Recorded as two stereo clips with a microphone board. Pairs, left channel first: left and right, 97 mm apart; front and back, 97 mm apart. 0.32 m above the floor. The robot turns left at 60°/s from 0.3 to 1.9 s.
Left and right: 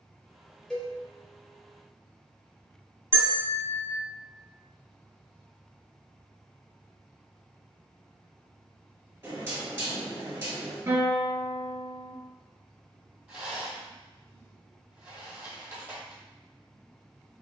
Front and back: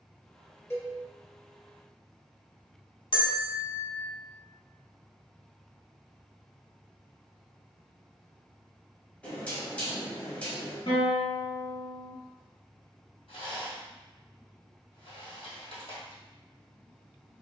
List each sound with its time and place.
0.7 s a cowbell: 15° left, 0.7 m; by 0.9 s straight ahead, 0.7 m
3.1 s a bell: 25° right, 0.8 m
9.2 s knocking: 55° right, 1.3 m
10.9 s a guitar: 25° right, 1.5 m
13.3 s a rattle: 15° right, 1.6 m